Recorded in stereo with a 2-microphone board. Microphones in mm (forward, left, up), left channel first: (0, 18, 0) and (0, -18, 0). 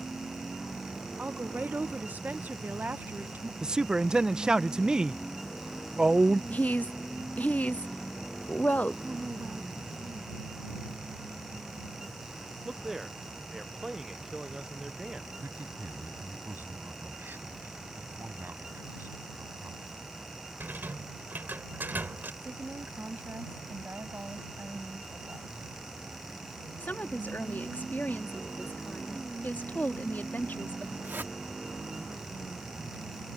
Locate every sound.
1.2 s a woman speaking: 55° right (ahead or behind)
3.6 s a woman speaking: 25° right (ahead or behind)
6.5 s a woman speaking: 50° left (ahead or behind)
9.0 s a woman speaking: 35° right (ahead or behind)
12.7 s a man speaking: 15° right (ahead or behind)
15.4 s a man speaking: 75° right (ahead or behind)
20.6 s a rattle: 60° right (ahead or behind)
22.4 s a woman speaking: 85° right
26.8 s a woman speaking: 60° left (ahead or behind)
31.0 s a whoosh: 70° right (ahead or behind)